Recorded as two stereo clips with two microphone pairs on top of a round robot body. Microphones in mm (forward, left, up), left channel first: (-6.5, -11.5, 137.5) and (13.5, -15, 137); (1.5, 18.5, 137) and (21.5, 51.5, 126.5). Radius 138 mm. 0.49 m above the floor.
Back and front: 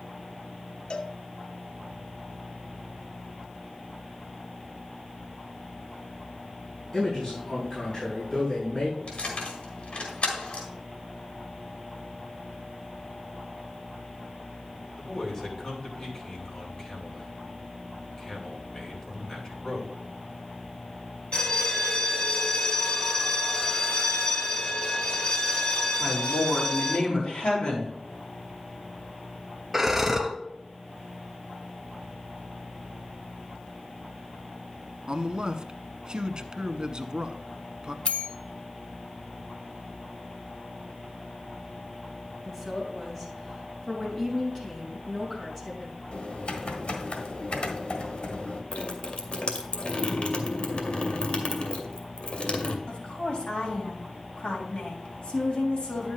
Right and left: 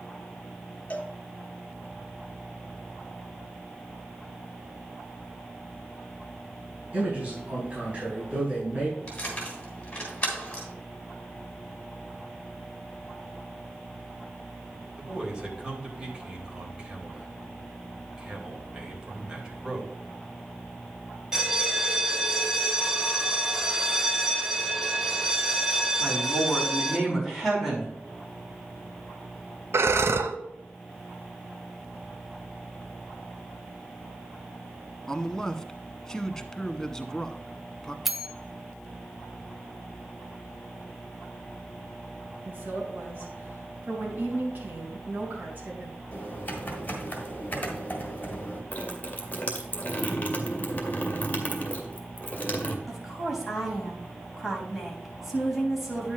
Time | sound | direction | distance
0.9 | a cowbell | straight behind | 1.2 m
6.9 | a man speaking | 110° left | 4 m
9.1 | keys jangling | 175° left | 3 m
15.0 | a man speaking | 115° left | 3.5 m
21.3 | a bell | 130° left | 1.6 m
26.0 | a woman speaking | 145° left | 5 m
29.7 | breathing | 70° left | 0.8 m
35.1 | a man speaking | 30° right | 1.5 m
38.0 | a bell | 135° left | 1.3 m
42.5 | a woman speaking | 100° left | 4 m
46.1 | typing on a keyboard | 175° right | 1.7 m
48.7 | dripping | straight behind | 2 m
52.9 | a woman speaking | 140° left | 3.5 m